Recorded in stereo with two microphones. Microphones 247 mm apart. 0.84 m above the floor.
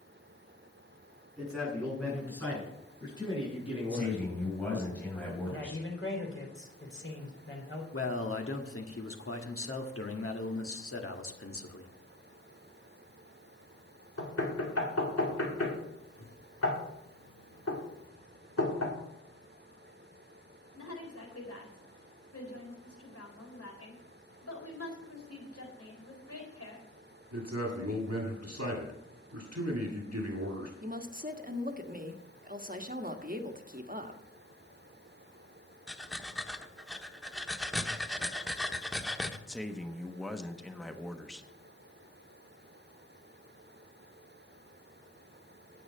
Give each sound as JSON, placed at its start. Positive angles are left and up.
{"t": 1.4, "sound": "a man speaking", "side_deg": 0, "distance_m": 7.5}
{"t": 3.9, "sound": "a man speaking", "side_deg": 5, "distance_m": 4.5}
{"t": 5.5, "sound": "a man speaking", "side_deg": 55, "distance_m": 3.5}
{"t": 7.9, "sound": "a man speaking", "side_deg": 60, "distance_m": 1.5}
{"t": 14.2, "sound": "knocking", "side_deg": 70, "distance_m": 2.5}
{"t": 20.8, "sound": "a woman speaking", "side_deg": 75, "distance_m": 4.0}
{"t": 27.3, "sound": "a man speaking", "side_deg": -80, "distance_m": 1.8}
{"t": 30.8, "sound": "a woman speaking", "side_deg": -35, "distance_m": 1.2}
{"t": 35.9, "sound": "breathing", "side_deg": 0, "distance_m": 0.9}
{"t": 39.5, "sound": "a man speaking", "side_deg": 0, "distance_m": 1.1}